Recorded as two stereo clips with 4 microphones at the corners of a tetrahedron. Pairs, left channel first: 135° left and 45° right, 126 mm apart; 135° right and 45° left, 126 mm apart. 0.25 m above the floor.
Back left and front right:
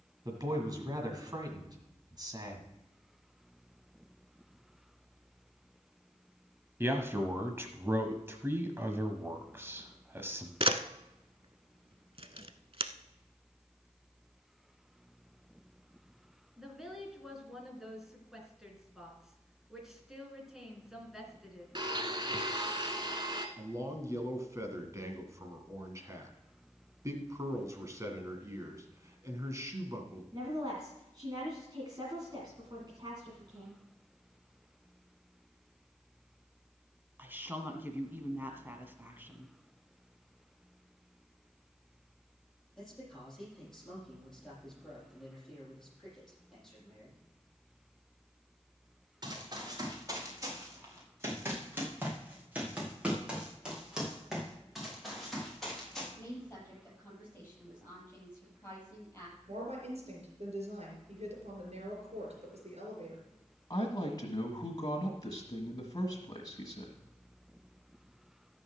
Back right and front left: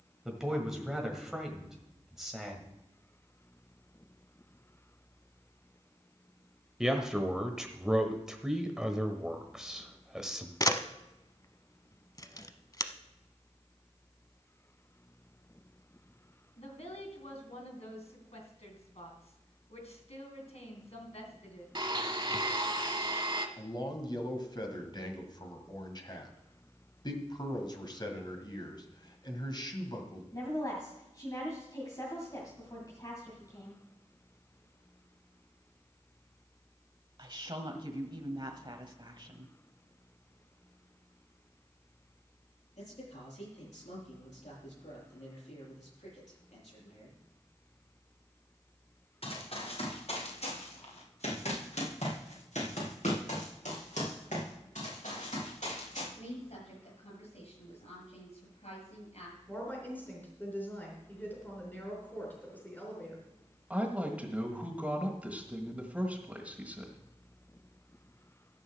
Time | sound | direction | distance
0.2 | a man speaking | 40° right | 1.7 m
6.8 | a man speaking | 30° right | 1.0 m
10.6 | a camera shutter | 80° right | 0.7 m
16.6 | a woman speaking | 130° right | 3 m
21.8 | a blender | straight ahead | 1.0 m
23.6 | a man speaking | 100° right | 1.9 m
30.3 | a woman speaking | 85° right | 2.5 m
37.2 | a woman speaking | 20° left | 1.4 m
42.8 | a man speaking | 140° right | 7.5 m
49.2 | running footsteps | 100° right | 4.5 m
56.1 | a woman speaking | 155° right | 7 m
59.5 | a woman speaking | 60° right | 4 m
63.7 | a woman speaking | 120° left | 1.4 m